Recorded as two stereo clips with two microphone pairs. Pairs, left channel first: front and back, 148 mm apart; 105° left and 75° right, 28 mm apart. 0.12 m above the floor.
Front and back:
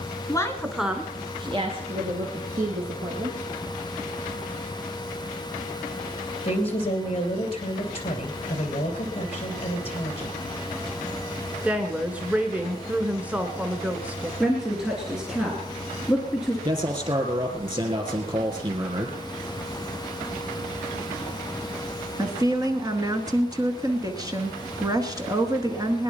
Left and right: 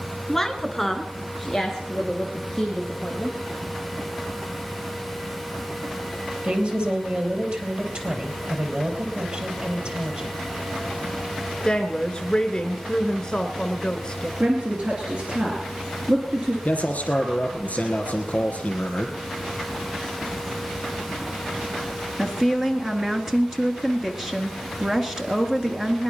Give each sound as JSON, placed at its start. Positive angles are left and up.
{"t": 0.3, "sound": "a woman speaking", "azimuth_deg": 35, "distance_m": 1.6}
{"t": 6.4, "sound": "a woman speaking", "azimuth_deg": -40, "distance_m": 2.5}
{"t": 11.6, "sound": "a woman speaking", "azimuth_deg": 115, "distance_m": 1.2}
{"t": 14.4, "sound": "a woman speaking", "azimuth_deg": -95, "distance_m": 2.5}
{"t": 16.6, "sound": "a man speaking", "azimuth_deg": 125, "distance_m": 2.5}
{"t": 22.2, "sound": "a woman speaking", "azimuth_deg": -145, "distance_m": 1.4}